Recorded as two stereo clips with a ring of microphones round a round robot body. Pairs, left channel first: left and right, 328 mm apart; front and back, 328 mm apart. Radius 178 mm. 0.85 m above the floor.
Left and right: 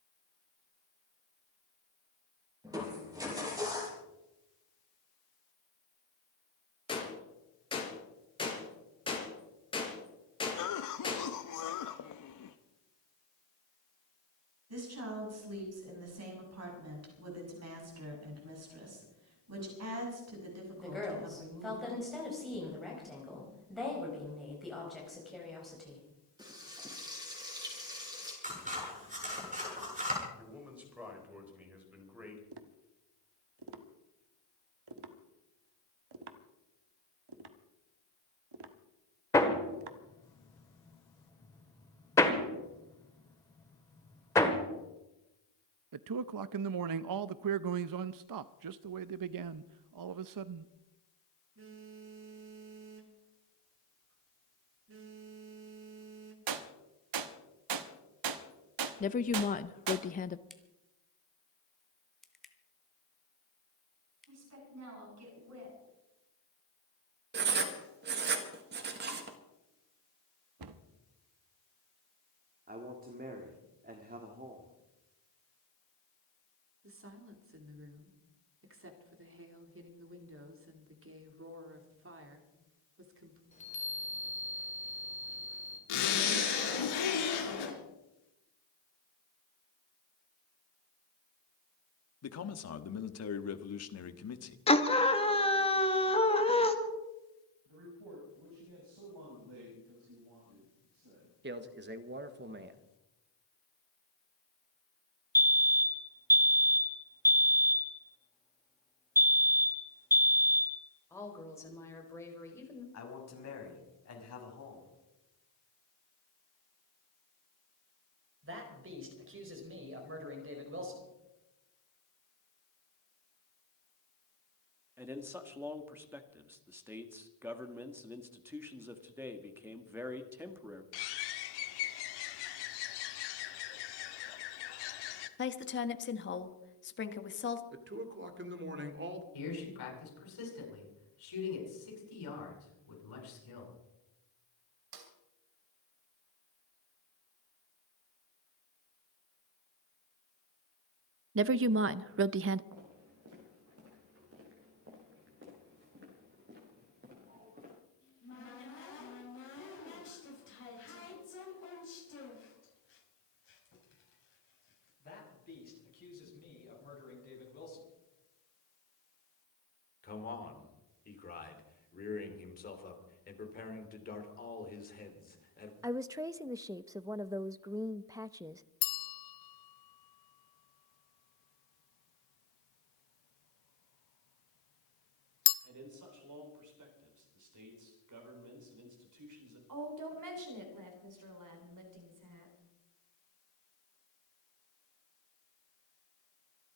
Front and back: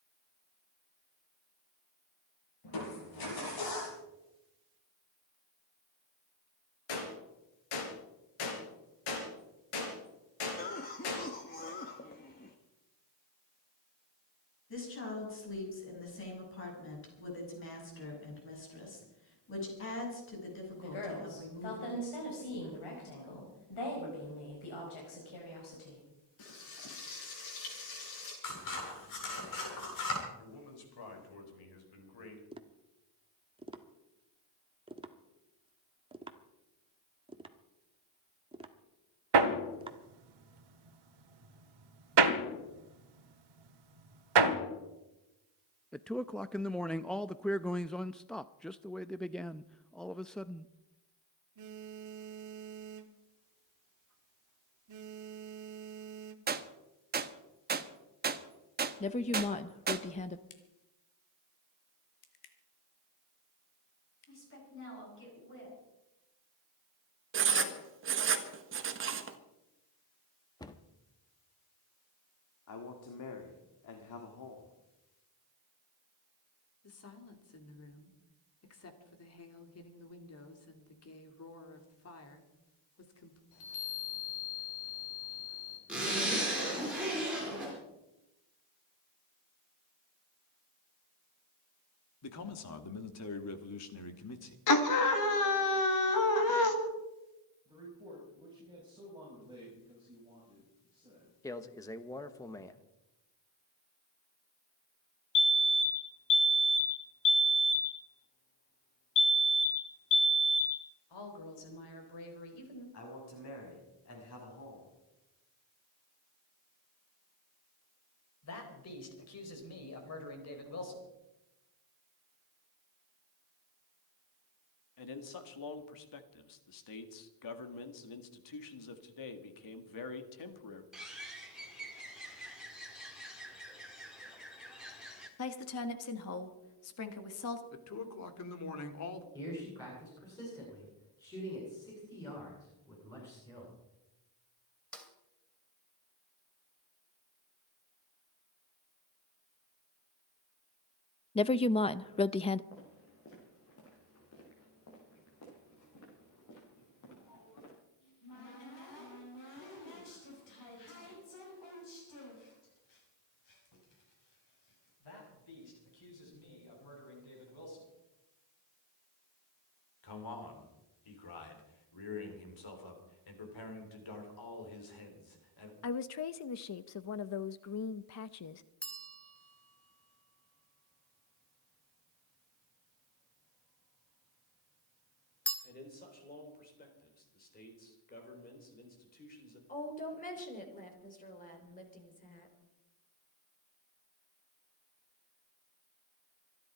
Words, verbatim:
This child sleeps in the same apartment with its master and mistress, which adds to the difficulty the girls of removal. Felt that instead of seeing the rectangle, they were being made the objects of curiosity. The woman's pride towards me has been great. At two o'clock in the morning, all the queer goings-on stopped, just the way they began, all of a sudden. Never you mind, wrote the hand of... I expect now I'll get wet. I want to marry and have a home. The silence in the room, except for the hail hitting the windows and the gay roar of the fire, was complete. The Commissar of the Military Revolutionary Committee. The report, which he had so long delayed because he wanted to say. Hills is a wonderful man. All girls admire bravery, even... I want to marry and have a home. That beast accuses me of murdering David Wilson. And in such long perspectives, the states, governments, and institutions of today became very temporary. Place the turnips in whole, sprinkle with salt. At two o'clock in the morning, all... Here she practiced persistently, shooting at sixty yards with much skill. Never you mind, wrote the hand. That beast accuses me of murdering David Wilson. Come on, he cried, rearing himself up and preparing to dart all his heads at... I was tracing the shapes of one of those green patches. And in such long perspectives, the states, governments, and institutions of... Oh, don't mention it, laughed Mister Aladdin, lifting his hat.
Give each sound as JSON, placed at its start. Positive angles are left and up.
{"t": 2.6, "sound": "crushing", "azimuth_deg": -10, "distance_m": 7.0}
{"t": 6.9, "sound": "a gunshot", "azimuth_deg": 15, "distance_m": 4.5}
{"t": 10.6, "sound": "a cough", "azimuth_deg": 65, "distance_m": 0.9}
{"t": 14.7, "sound": "a woman speaking", "azimuth_deg": -50, "distance_m": 7.0}
{"t": 20.8, "sound": "a woman speaking", "azimuth_deg": 0, "distance_m": 5.0}
{"t": 26.4, "sound": "frying", "azimuth_deg": -10, "distance_m": 7.5}
{"t": 28.4, "sound": "scissors", "azimuth_deg": -25, "distance_m": 8.0}
{"t": 30.4, "sound": "a man speaking", "azimuth_deg": -5, "distance_m": 4.5}
{"t": 32.5, "sound": "tapping", "azimuth_deg": -105, "distance_m": 1.4}
{"t": 39.3, "sound": "hammering", "azimuth_deg": 170, "distance_m": 1.3}
{"t": 45.9, "sound": "a man speaking", "azimuth_deg": -90, "distance_m": 0.5}
{"t": 51.5, "sound": "a phone buzzing", "azimuth_deg": -150, "distance_m": 1.3}
{"t": 56.5, "sound": "a gunshot", "azimuth_deg": -120, "distance_m": 1.1}
{"t": 59.0, "sound": "a woman speaking", "azimuth_deg": 50, "distance_m": 0.6}
{"t": 60.5, "sound": "a crack", "azimuth_deg": 0, "distance_m": 2.0}
{"t": 64.3, "sound": "a woman speaking", "azimuth_deg": -50, "distance_m": 10.0}
{"t": 67.3, "sound": "writing", "azimuth_deg": -140, "distance_m": 1.5}
{"t": 70.6, "sound": "a cupboard door", "azimuth_deg": -80, "distance_m": 1.1}
{"t": 72.7, "sound": "a man speaking", "azimuth_deg": -25, "distance_m": 1.9}
{"t": 76.8, "sound": "a woman speaking", "azimuth_deg": -40, "distance_m": 2.5}
{"t": 83.5, "sound": "a chime", "azimuth_deg": 25, "distance_m": 4.0}
{"t": 85.9, "sound": "a zipper", "azimuth_deg": 95, "distance_m": 4.5}
{"t": 92.2, "sound": "a man speaking", "azimuth_deg": 50, "distance_m": 1.3}
{"t": 94.7, "sound": "a scream", "azimuth_deg": 20, "distance_m": 1.8}
{"t": 97.7, "sound": "a man speaking", "azimuth_deg": -105, "distance_m": 6.5}
{"t": 101.4, "sound": "a man speaking", "azimuth_deg": -70, "distance_m": 1.1}
{"t": 105.3, "sound": "a fire alarm", "azimuth_deg": -10, "distance_m": 3.0}
{"t": 111.1, "sound": "a woman speaking", "azimuth_deg": 10, "distance_m": 4.5}
{"t": 112.9, "sound": "a man speaking", "azimuth_deg": 50, "distance_m": 5.5}
{"t": 118.4, "sound": "a man speaking", "azimuth_deg": -40, "distance_m": 4.5}
{"t": 125.0, "sound": "a man speaking", "azimuth_deg": -5, "distance_m": 1.9}
{"t": 130.9, "sound": "a bird", "azimuth_deg": 90, "distance_m": 1.3}
{"t": 135.4, "sound": "a woman speaking", "azimuth_deg": 40, "distance_m": 1.6}
{"t": 137.7, "sound": "a man speaking", "azimuth_deg": -35, "distance_m": 2.0}
{"t": 139.3, "sound": "a man speaking", "azimuth_deg": 80, "distance_m": 9.0}
{"t": 144.9, "sound": "a snare drum", "azimuth_deg": -85, "distance_m": 3.0}
{"t": 151.3, "sound": "a woman speaking", "azimuth_deg": -65, "distance_m": 0.5}
{"t": 152.7, "sound": "footsteps", "azimuth_deg": -55, "distance_m": 6.0}
{"t": 158.0, "sound": "a cupboard door", "azimuth_deg": 40, "distance_m": 7.0}
{"t": 165.0, "sound": "a man speaking", "azimuth_deg": 30, "distance_m": 7.5}
{"t": 170.0, "sound": "a man speaking", "azimuth_deg": 30, "distance_m": 3.5}
{"t": 175.8, "sound": "a woman speaking", "azimuth_deg": -15, "distance_m": 0.7}
{"t": 178.8, "sound": "a bell", "azimuth_deg": 85, "distance_m": 0.8}
{"t": 185.6, "sound": "a man speaking", "azimuth_deg": -60, "distance_m": 4.0}
{"t": 189.7, "sound": "a woman speaking", "azimuth_deg": -65, "distance_m": 4.0}